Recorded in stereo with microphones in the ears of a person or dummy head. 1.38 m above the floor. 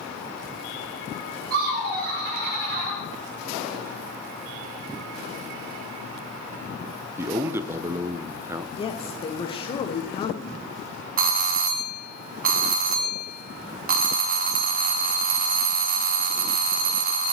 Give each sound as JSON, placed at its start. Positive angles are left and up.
{"t": 1.5, "sound": "laughter", "side_deg": -50, "distance_m": 4.0}
{"t": 7.2, "sound": "a man speaking", "side_deg": -10, "distance_m": 0.6}
{"t": 8.8, "sound": "a woman speaking", "side_deg": 25, "distance_m": 1.0}
{"t": 11.2, "sound": "a doorbell", "side_deg": -50, "distance_m": 0.8}